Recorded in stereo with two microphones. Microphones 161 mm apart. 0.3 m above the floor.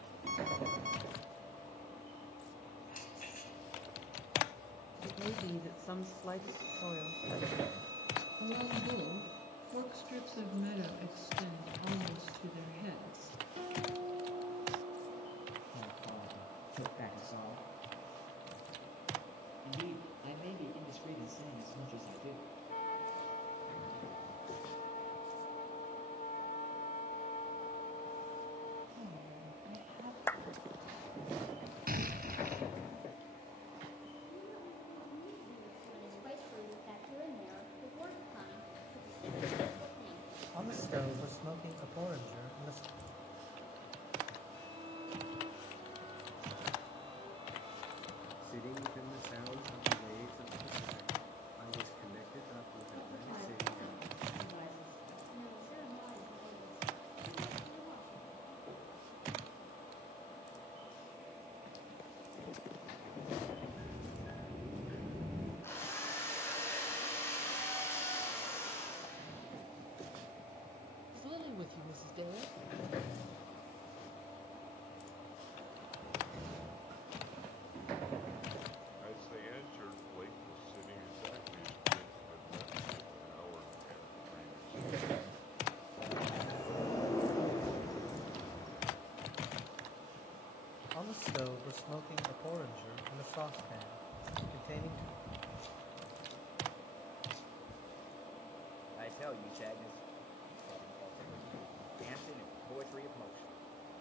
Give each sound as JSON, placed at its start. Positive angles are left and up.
{"t": 0.3, "sound": "an alarm clock", "side_deg": -50, "distance_m": 1.3}
{"t": 2.9, "sound": "a rattle", "side_deg": 55, "distance_m": 2.0}
{"t": 5.0, "sound": "a woman speaking", "side_deg": 15, "distance_m": 1.2}
{"t": 6.5, "sound": "a violin", "side_deg": -20, "distance_m": 2.0}
{"t": 8.4, "sound": "a woman speaking", "side_deg": -70, "distance_m": 4.0}
{"t": 13.6, "sound": "a guitar", "side_deg": -40, "distance_m": 5.0}
{"t": 15.7, "sound": "a man speaking", "side_deg": 65, "distance_m": 3.0}
{"t": 19.6, "sound": "a man speaking", "side_deg": -45, "distance_m": 6.5}
{"t": 22.7, "sound": "a trumpet", "side_deg": 55, "distance_m": 0.8}
{"t": 29.0, "sound": "a woman speaking", "side_deg": -55, "distance_m": 2.0}
{"t": 30.3, "sound": "a clap", "side_deg": 15, "distance_m": 0.9}
{"t": 31.9, "sound": "an explosion", "side_deg": -65, "distance_m": 1.7}
{"t": 34.2, "sound": "a woman speaking", "side_deg": 65, "distance_m": 5.0}
{"t": 35.9, "sound": "a woman speaking", "side_deg": 0, "distance_m": 8.5}
{"t": 40.5, "sound": "a man speaking", "side_deg": -15, "distance_m": 1.9}
{"t": 42.9, "sound": "breathing", "side_deg": 45, "distance_m": 4.0}
{"t": 44.5, "sound": "a violin", "side_deg": -30, "distance_m": 2.5}
{"t": 48.4, "sound": "a man speaking", "side_deg": 10, "distance_m": 3.5}
{"t": 52.9, "sound": "a woman speaking", "side_deg": 55, "distance_m": 6.5}
{"t": 55.3, "sound": "a woman speaking", "side_deg": 15, "distance_m": 5.5}
{"t": 58.7, "sound": "knocking", "side_deg": -10, "distance_m": 7.0}
{"t": 63.3, "sound": "a sliding door", "side_deg": 10, "distance_m": 6.0}
{"t": 65.6, "sound": "a drill", "side_deg": 15, "distance_m": 6.0}
{"t": 71.1, "sound": "a woman speaking", "side_deg": -30, "distance_m": 1.0}
{"t": 76.0, "sound": "a cupboard door", "side_deg": 0, "distance_m": 4.5}
{"t": 79.0, "sound": "a man speaking", "side_deg": 5, "distance_m": 1.5}
{"t": 86.0, "sound": "a sliding door", "side_deg": 20, "distance_m": 4.5}
{"t": 90.9, "sound": "a man speaking", "side_deg": 10, "distance_m": 1.1}
{"t": 94.1, "sound": "chewing", "side_deg": 40, "distance_m": 3.0}
{"t": 99.0, "sound": "a man speaking", "side_deg": 10, "distance_m": 1.3}